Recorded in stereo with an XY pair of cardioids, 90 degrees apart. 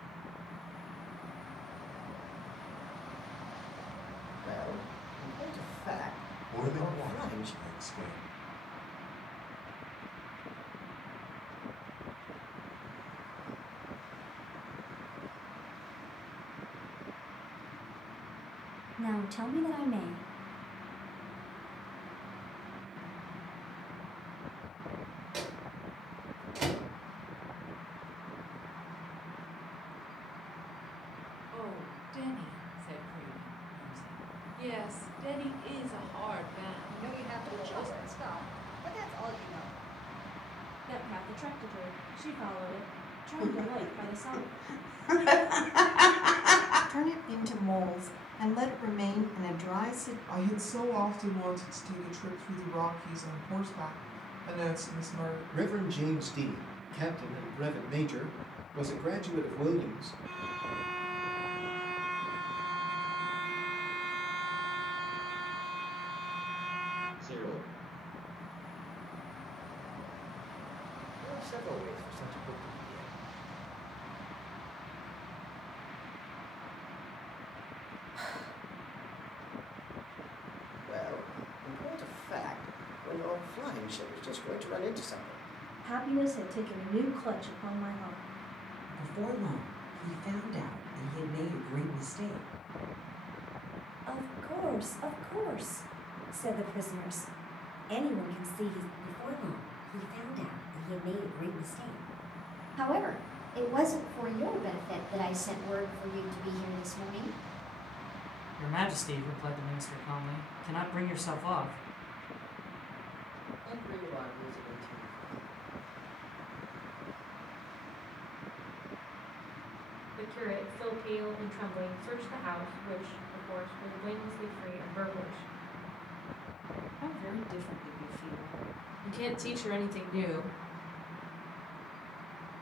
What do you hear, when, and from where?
4.4 s a man speaking: 70° left, 0.9 m
6.5 s a man speaking: 70° left, 0.9 m
19.0 s a woman speaking: 15° right, 0.5 m
25.3 s a microwave: 70° right, 0.7 m
31.5 s a woman speaking: 65° right, 0.7 m
36.9 s a woman speaking: 55° right, 0.7 m
40.9 s a woman speaking: 40° right, 0.7 m
43.4 s laughter: 70° left, 1.0 m
46.9 s a woman speaking: 50° left, 0.7 m
50.3 s a woman speaking: 60° right, 1.2 m
55.5 s a man speaking: 65° right, 1.1 m
60.2 s a violin: 60° right, 1.1 m
67.2 s a man speaking: 55° right, 1.0 m
71.2 s a man speaking: 55° right, 0.5 m
78.2 s breathing: 40° right, 0.7 m
80.9 s a man speaking: 70° left, 0.6 m
85.8 s a woman speaking: 45° right, 0.7 m
88.9 s a woman speaking: 65° right, 1.0 m
94.1 s a woman speaking: 65° right, 1.0 m
99.0 s a woman speaking: 70° left, 0.9 m
102.8 s a woman speaking: 50° right, 0.8 m
108.6 s a man speaking: 65° left, 0.9 m
113.7 s a man speaking: 60° right, 1.0 m
120.2 s a woman speaking: 60° right, 1.0 m
127.0 s a woman speaking: 55° left, 0.7 m
129.0 s a woman speaking: 65° left, 0.9 m